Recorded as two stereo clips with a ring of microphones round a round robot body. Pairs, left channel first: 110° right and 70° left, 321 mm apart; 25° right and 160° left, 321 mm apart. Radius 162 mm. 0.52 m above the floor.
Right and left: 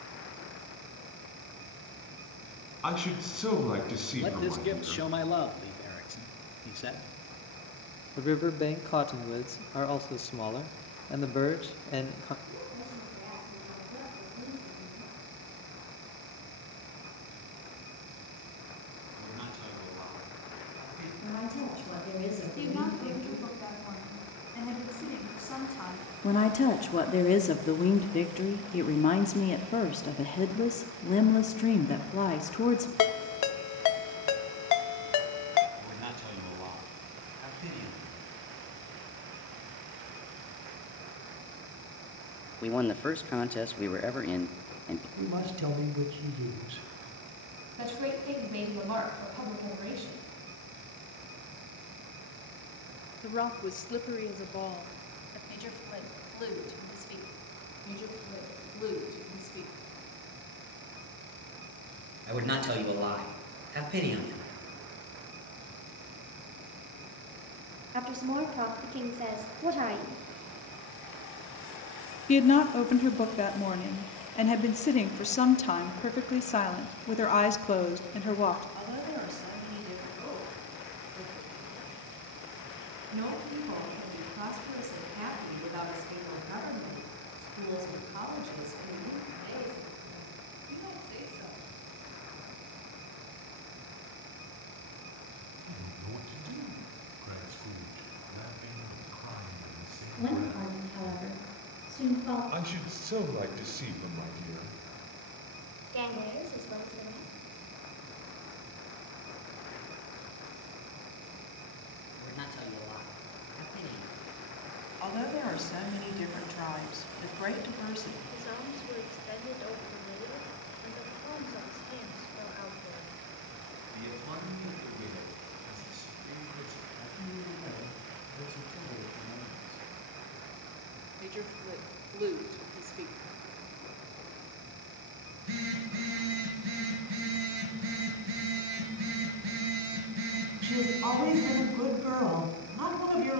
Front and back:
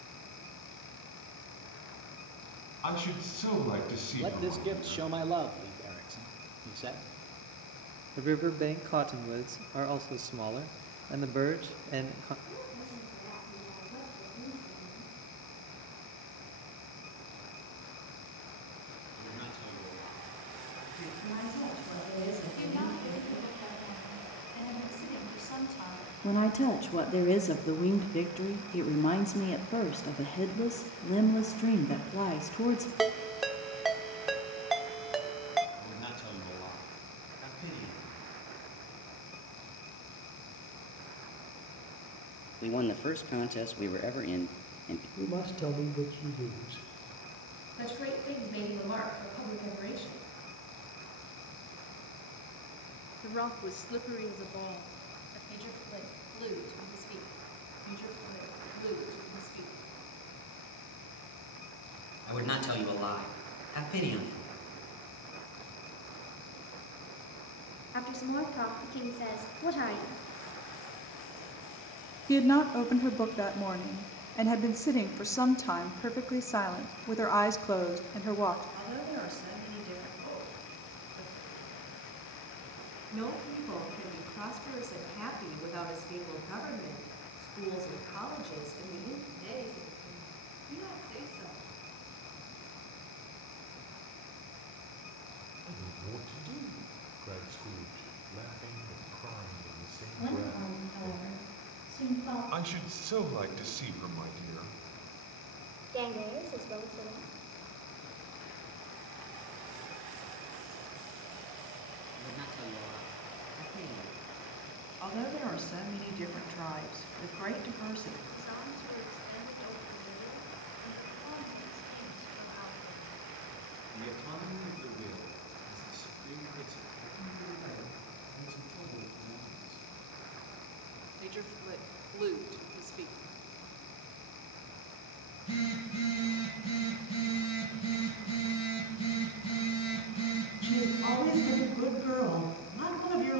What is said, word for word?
I should still like to see Let her, this gift leader. show my love, Leif Erikson, he said. The riverbank cottonwoods are also smaller, and the birch and con- When I touch what there is of the winged victory, it reminds me at first of a headless, limbless dream that flies towards me. We won the first contest we were ever in, and you must tell me that you lose. Such great things made him a mark for public admiration. The rock was slippery as a ball. Major Flint flew to his feet. Major Flint flew to his feet. I would not tell you a lie. Have pity on me. After some more talk, the king says, "What are you?" He had not opened her book that morning, and had been sitting for some time perfectly silent, with her eyes closed and her walk. Although there are so many different books, no people can be prosperous and happy without a stable government, schools and colleges, and even days. You might say so. I don't know what to do, cried Scrooge, laughing and crying in the same breath. One party, however, soon followed. I should so like to see her, my dear. Daniels as well as the rest. I would not tell you a lie. Have pity on me. Although there are so many different tribes, with great diversity, his arms were extended over the river, and the palms of his hands fell outward. The autonomy of the widow as the supreme principle. Was a trouble for moments. Major Flint flew to his feet. She has always been a good girl, not one of your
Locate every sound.
2.8 s a man speaking: 20° right, 4 m
4.2 s a man speaking: 135° right, 1.3 m
8.2 s a man speaking: 165° right, 0.7 m
12.4 s a woman speaking: 35° left, 7 m
19.1 s a man speaking: 35° left, 6 m
21.2 s a woman speaking: 45° right, 7.5 m
22.6 s a woman speaking: 30° right, 5 m
26.2 s a woman speaking: 70° right, 0.9 m
33.0 s a ringtone: 115° right, 0.9 m
35.8 s a man speaking: 55° left, 4 m
42.6 s a man speaking: 35° right, 0.7 m
45.2 s a man speaking: 55° left, 1.3 m
47.8 s a woman speaking: 30° left, 3 m
53.2 s a woman speaking: 60° right, 0.9 m
55.5 s a woman speaking: 95° right, 2.5 m
57.9 s a woman speaking: 35° right, 6 m
62.3 s a man speaking: 10° left, 3 m
67.9 s a woman speaking: 15° left, 1.5 m
72.3 s a woman speaking: 85° right, 1.1 m
78.7 s a woman speaking: 95° left, 2.5 m
80.2 s a woman speaking: 15° right, 8 m
83.1 s a woman speaking: 65° left, 4.5 m
89.4 s a woman speaking: 70° left, 7 m
95.7 s a man speaking: 85° left, 1.7 m
100.2 s a woman speaking: 25° right, 9 m
102.5 s a man speaking: 130° left, 2 m
105.9 s a woman speaking: 80° left, 2.5 m
112.2 s a man speaking: 120° right, 4 m
115.0 s a woman speaking: 110° right, 3.5 m
118.3 s a woman speaking: 55° right, 2 m
123.9 s a man speaking: 80° left, 6.5 m
127.0 s a man speaking: 30° right, 3.5 m
131.2 s a woman speaking: 125° left, 1.7 m
135.2 s a phone buzzing: 50° left, 5.5 m
140.6 s a woman speaking: 30° left, 4 m